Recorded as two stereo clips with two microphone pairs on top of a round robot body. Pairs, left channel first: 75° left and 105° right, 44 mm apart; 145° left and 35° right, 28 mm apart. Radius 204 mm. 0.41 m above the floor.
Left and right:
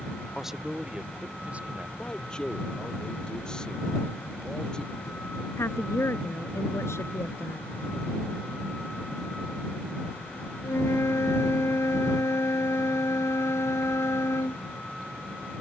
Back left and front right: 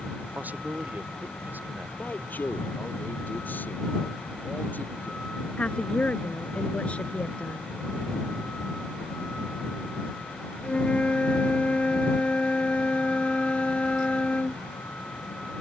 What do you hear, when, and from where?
0.3 s a man speaking: 25° right; by 1.9 s 55° right
2.0 s a man speaking: 150° left
5.6 s a woman speaking: 95° left
10.6 s a flute: 90° left